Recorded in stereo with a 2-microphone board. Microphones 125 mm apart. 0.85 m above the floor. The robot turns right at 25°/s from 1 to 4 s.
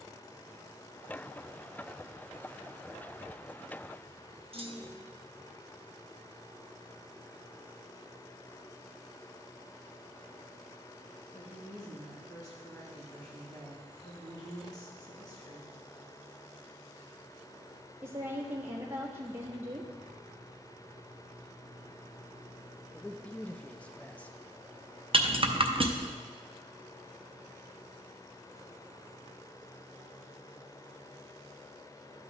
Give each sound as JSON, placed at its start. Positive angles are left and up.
{"t": 4.5, "sound": "a clunk", "side_deg": -50, "distance_m": 0.6}
{"t": 11.3, "sound": "a woman speaking", "side_deg": 30, "distance_m": 3.5}
{"t": 18.0, "sound": "a woman speaking", "side_deg": -20, "distance_m": 1.3}
{"t": 22.9, "sound": "a man speaking", "side_deg": 10, "distance_m": 0.6}
{"t": 25.1, "sound": "a rattle", "side_deg": -45, "distance_m": 0.6}